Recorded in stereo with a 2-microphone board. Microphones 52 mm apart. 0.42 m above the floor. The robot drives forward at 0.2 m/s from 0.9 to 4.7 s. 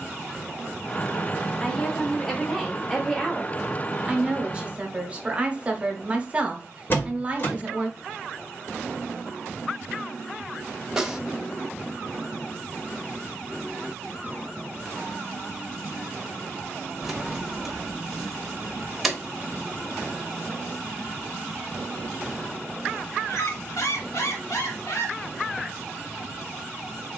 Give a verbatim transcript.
I hear from her every day, every hour. I know that she suffers, for I've suffered myself, and life isn't worth.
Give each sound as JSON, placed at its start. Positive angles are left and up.
{"t": 1.6, "sound": "a woman speaking", "side_deg": 15, "distance_m": 0.7}
{"t": 4.0, "sound": "a woman speaking", "side_deg": -25, "distance_m": 1.0}
{"t": 6.9, "sound": "a door slam", "side_deg": 45, "distance_m": 1.2}
{"t": 11.0, "sound": "a snare drum", "side_deg": -10, "distance_m": 0.7}
{"t": 17.0, "sound": "keys jangling", "side_deg": -5, "distance_m": 1.1}
{"t": 23.3, "sound": "a squeak", "side_deg": 85, "distance_m": 1.1}